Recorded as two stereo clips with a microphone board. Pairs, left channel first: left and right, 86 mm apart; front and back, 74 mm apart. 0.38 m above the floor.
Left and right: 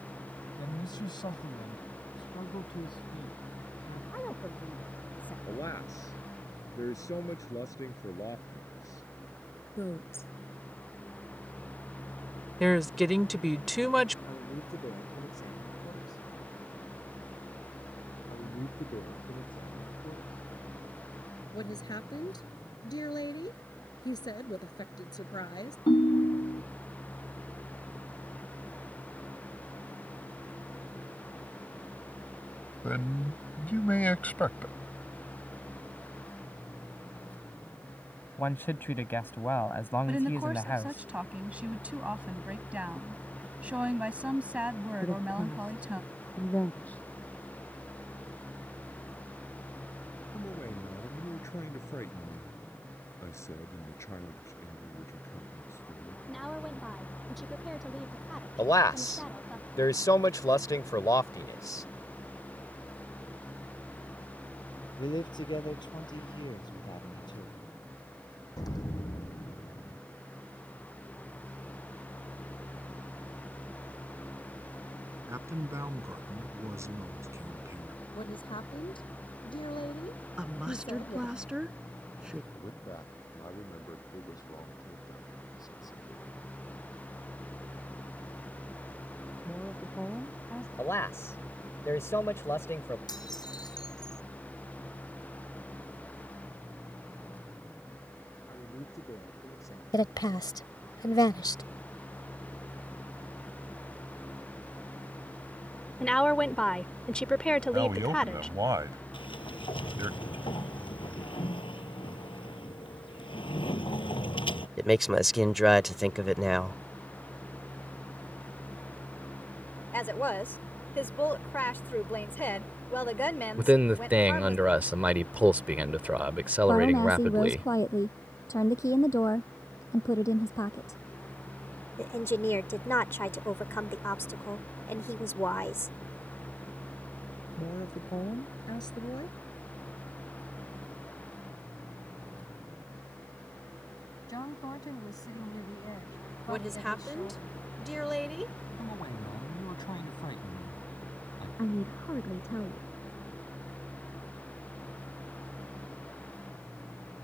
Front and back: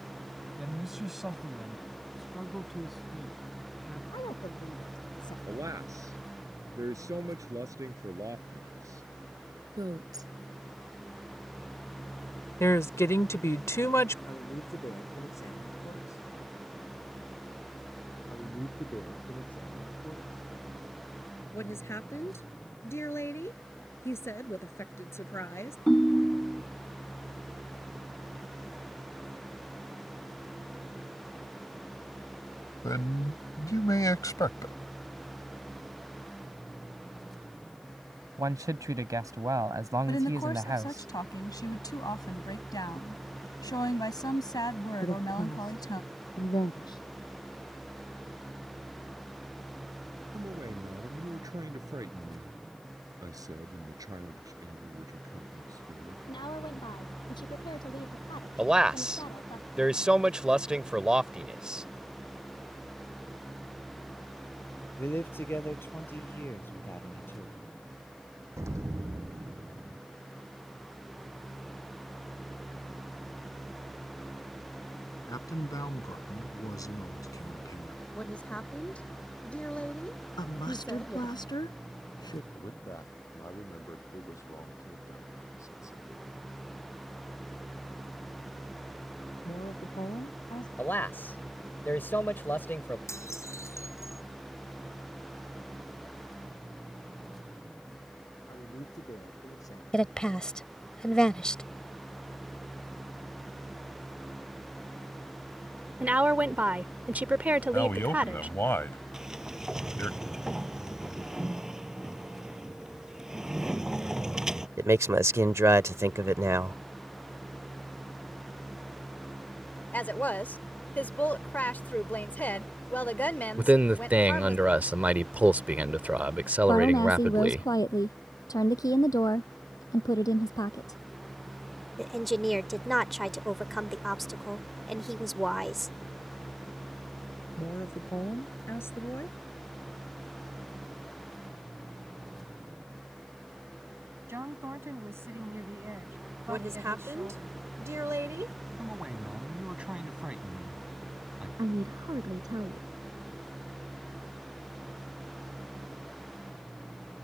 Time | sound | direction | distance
0.6 | a man speaking | 95° left | ?
4.1 | a woman speaking | 15° left | ?
5.5 | a man speaking | 140° left | ?
9.8 | a woman speaking | 150° left | ?
12.6 | a woman speaking | straight ahead | ?
14.3 | a man speaking | 45° left | ?
18.3 | a man speaking | 70° left | ?
21.5 | a woman speaking | 55° left | ?
25.9 | a ringtone | 80° left | ?
32.8 | a man speaking | 20° left | ?
38.4 | a man speaking | 150° left | ?
40.1 | a woman speaking | 15° right | ?
45.0 | a woman speaking | 20° left | ?
50.3 | a man speaking | 145° left | ?
56.3 | a woman speaking | straight ahead | ?
58.6 | a man speaking | 105° left | ?
65.0 | a man speaking | 60° left | ?
68.6 | an explosion | 130° left | ?
75.3 | a man speaking | 35° right | ?
78.1 | a woman speaking | 75° left | ?
80.4 | a woman speaking | 10° right | ?
82.5 | a man speaking | 45° left | ?
89.5 | a woman speaking | 10° left | ?
90.8 | a man speaking | 50° left | ?
93.1 | dishes clattering | 50° left | ?
98.5 | a man speaking | 40° left | ?
99.9 | a woman speaking | 75° left | ?
106.0 | a woman speaking | 150° left | ?
107.7 | a man speaking | 55° right | ?
109.1 | a sliding door | 95° left | ?
114.8 | a man speaking | 175° right | ?
119.9 | a woman speaking | 45° left | ?
123.6 | a man speaking | 140° right | ?
126.7 | a woman speaking | 35° left | ?
132.0 | a woman speaking | 90° left | ?
137.6 | a woman speaking | 55° left | ?
144.3 | a woman speaking | 125° left | ?
146.5 | a woman speaking | straight behind | ?
148.8 | a man speaking | 105° left | ?
151.6 | a woman speaking | 150° left | ?